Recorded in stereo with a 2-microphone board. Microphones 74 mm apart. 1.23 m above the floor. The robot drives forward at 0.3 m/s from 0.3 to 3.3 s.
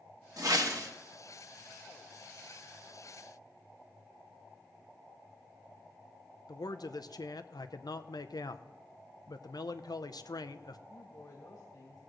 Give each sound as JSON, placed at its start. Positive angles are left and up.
{"t": 0.4, "sound": "a whoosh", "side_deg": -55, "distance_m": 1.0}
{"t": 6.5, "sound": "a man speaking", "side_deg": 70, "distance_m": 0.6}
{"t": 10.9, "sound": "a woman speaking", "side_deg": 60, "distance_m": 1.3}